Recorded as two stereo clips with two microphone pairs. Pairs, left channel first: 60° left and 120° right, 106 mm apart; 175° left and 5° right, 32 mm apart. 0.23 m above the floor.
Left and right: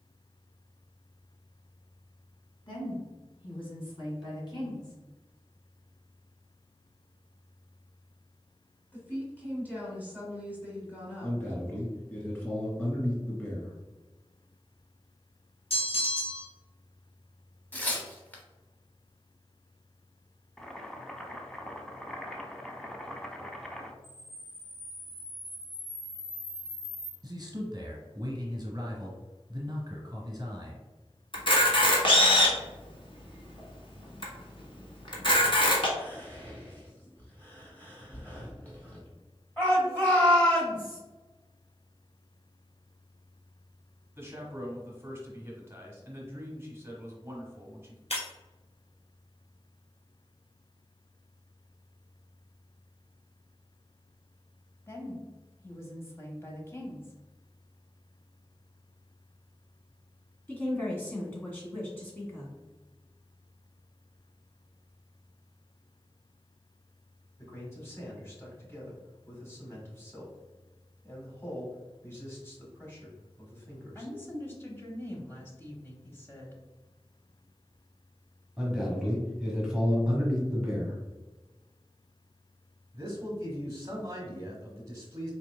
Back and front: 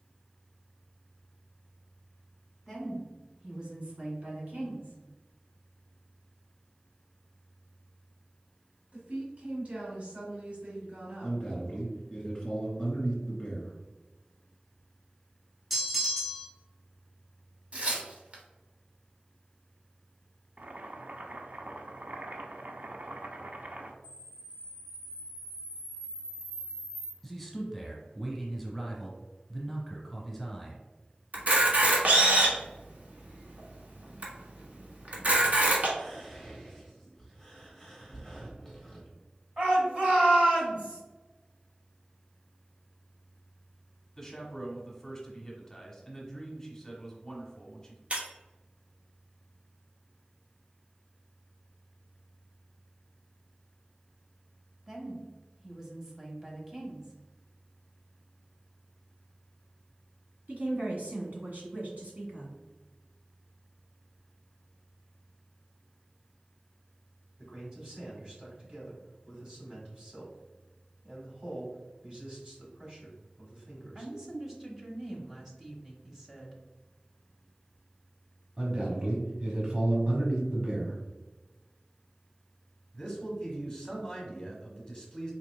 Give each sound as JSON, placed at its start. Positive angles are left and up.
{"t": 2.7, "sound": "a woman speaking", "azimuth_deg": 90, "distance_m": 1.8}
{"t": 8.9, "sound": "a woman speaking", "azimuth_deg": -5, "distance_m": 1.2}
{"t": 11.2, "sound": "a man speaking", "azimuth_deg": 125, "distance_m": 2.0}
{"t": 15.7, "sound": "a bell", "azimuth_deg": 85, "distance_m": 0.7}
{"t": 17.7, "sound": "tearing paper", "azimuth_deg": -5, "distance_m": 1.2}
{"t": 20.6, "sound": "boiling", "azimuth_deg": -25, "distance_m": 0.6}
{"t": 24.0, "sound": "a camera shutter", "azimuth_deg": 145, "distance_m": 1.3}
{"t": 27.2, "sound": "a man speaking", "azimuth_deg": -110, "distance_m": 1.4}
{"t": 31.3, "sound": "a camera shutter", "azimuth_deg": 30, "distance_m": 1.1}
{"t": 36.0, "sound": "whispering", "azimuth_deg": 110, "distance_m": 1.6}
{"t": 39.6, "sound": "a shout", "azimuth_deg": 5, "distance_m": 2.0}
{"t": 44.2, "sound": "a man speaking", "azimuth_deg": -145, "distance_m": 1.0}
{"t": 48.1, "sound": "breaking glass", "azimuth_deg": 40, "distance_m": 1.3}
{"t": 54.9, "sound": "a woman speaking", "azimuth_deg": 50, "distance_m": 1.0}
{"t": 60.5, "sound": "a woman speaking", "azimuth_deg": -10, "distance_m": 1.8}
{"t": 67.4, "sound": "a man speaking", "azimuth_deg": 20, "distance_m": 1.8}
{"t": 74.0, "sound": "a woman speaking", "azimuth_deg": 50, "distance_m": 0.9}
{"t": 78.6, "sound": "a man speaking", "azimuth_deg": -40, "distance_m": 1.3}
{"t": 82.9, "sound": "a man speaking", "azimuth_deg": -135, "distance_m": 1.1}